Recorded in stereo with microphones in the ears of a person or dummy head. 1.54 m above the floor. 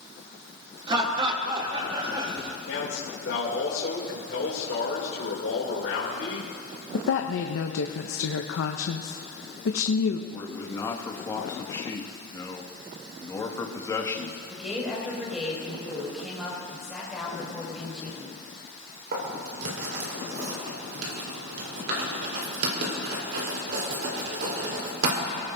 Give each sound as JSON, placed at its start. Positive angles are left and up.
{"t": 0.9, "sound": "laughter", "side_deg": -30, "distance_m": 3.0}
{"t": 2.7, "sound": "a man speaking", "side_deg": 70, "distance_m": 3.0}
{"t": 6.9, "sound": "a woman speaking", "side_deg": 90, "distance_m": 0.8}
{"t": 10.3, "sound": "a man speaking", "side_deg": 25, "distance_m": 2.0}
{"t": 14.5, "sound": "a woman speaking", "side_deg": 0, "distance_m": 6.0}
{"t": 19.1, "sound": "writing", "side_deg": -65, "distance_m": 4.5}